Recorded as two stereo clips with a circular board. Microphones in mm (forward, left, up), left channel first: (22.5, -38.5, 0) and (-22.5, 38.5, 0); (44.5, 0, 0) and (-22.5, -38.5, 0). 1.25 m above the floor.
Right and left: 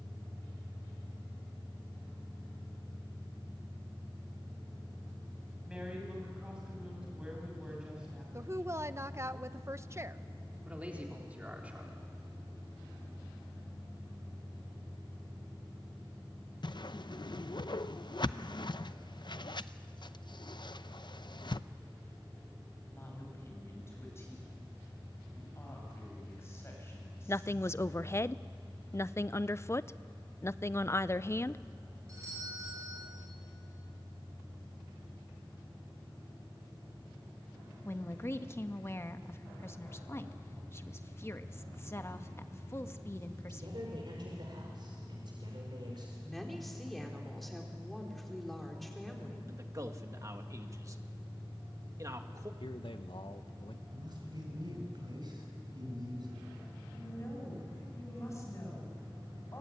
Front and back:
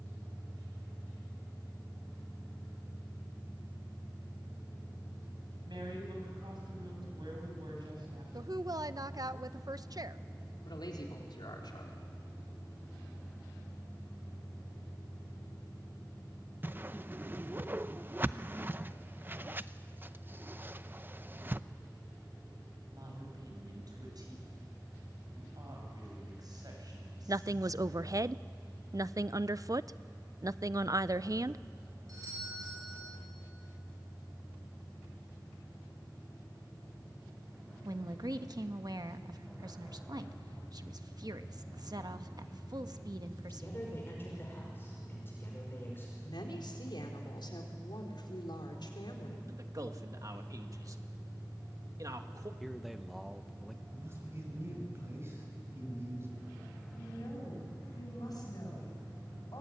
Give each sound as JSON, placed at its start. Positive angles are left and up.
{"t": 5.7, "sound": "a woman speaking", "azimuth_deg": -160, "distance_m": 8.0}
{"t": 8.3, "sound": "a woman speaking", "azimuth_deg": 180, "distance_m": 0.8}
{"t": 10.7, "sound": "a man speaking", "azimuth_deg": 45, "distance_m": 4.0}
{"t": 16.6, "sound": "a whoosh", "azimuth_deg": -90, "distance_m": 0.6}
{"t": 22.9, "sound": "a woman speaking", "azimuth_deg": -120, "distance_m": 7.5}
{"t": 27.3, "sound": "a woman speaking", "azimuth_deg": -115, "distance_m": 0.5}
{"t": 32.1, "sound": "a doorbell", "azimuth_deg": 170, "distance_m": 10.0}
{"t": 37.9, "sound": "a woman speaking", "azimuth_deg": -120, "distance_m": 1.3}
{"t": 43.5, "sound": "a man speaking", "azimuth_deg": 90, "distance_m": 5.0}
{"t": 46.2, "sound": "a woman speaking", "azimuth_deg": 30, "distance_m": 4.0}
{"t": 49.5, "sound": "a man speaking", "azimuth_deg": 170, "distance_m": 1.9}
{"t": 52.6, "sound": "a man speaking", "azimuth_deg": -60, "distance_m": 1.3}
{"t": 53.9, "sound": "a man speaking", "azimuth_deg": 155, "distance_m": 7.0}
{"t": 56.9, "sound": "a woman speaking", "azimuth_deg": -5, "distance_m": 8.0}